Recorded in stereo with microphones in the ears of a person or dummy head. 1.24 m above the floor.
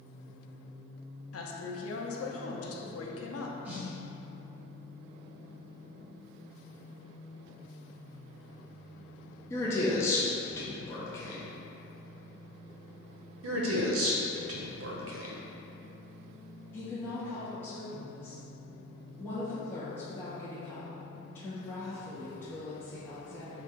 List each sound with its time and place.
1.3 s a woman speaking: 70° left (ahead or behind), 0.7 m
3.6 s a snare drum: 10° right (ahead or behind), 1.3 m
9.5 s a man speaking: 15° left (ahead or behind), 0.5 m
13.4 s a man speaking: 65° right (ahead or behind), 0.7 m
16.7 s a woman speaking: 10° left (ahead or behind), 0.9 m